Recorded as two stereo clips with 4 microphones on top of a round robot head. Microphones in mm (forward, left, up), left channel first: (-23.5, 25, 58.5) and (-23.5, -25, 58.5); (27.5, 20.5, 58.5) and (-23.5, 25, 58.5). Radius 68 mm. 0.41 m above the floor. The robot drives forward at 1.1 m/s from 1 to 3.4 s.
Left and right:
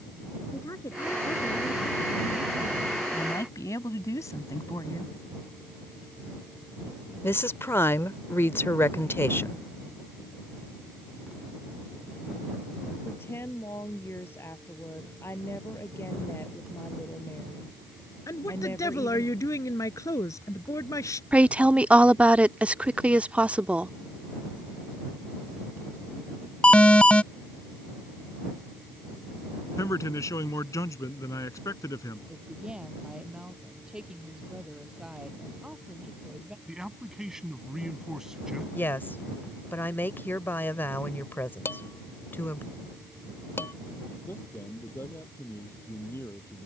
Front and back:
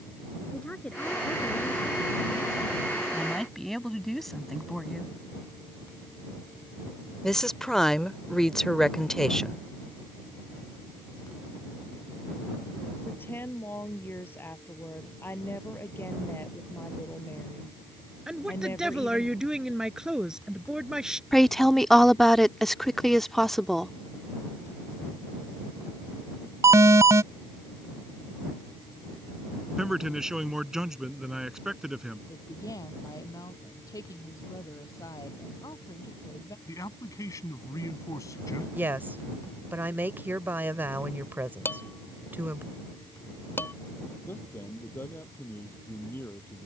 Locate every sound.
0.5 s a woman speaking: 60° left; by 2.9 s 80° left
3.1 s a woman speaking: 75° left; by 5.2 s 80° left
7.2 s a woman speaking: 75° left
13.1 s a woman speaking: 40° left
18.3 s a woman speaking: 95° left
21.3 s a woman speaking: 85° right
26.6 s an alarm: 155° left
29.8 s a man speaking: 95° left
32.3 s a woman speaking: 10° right
36.7 s a man speaking: 10° right
38.8 s a woman speaking: 130° left
41.6 s dishes clattering: 40° left
44.3 s a man speaking: 40° left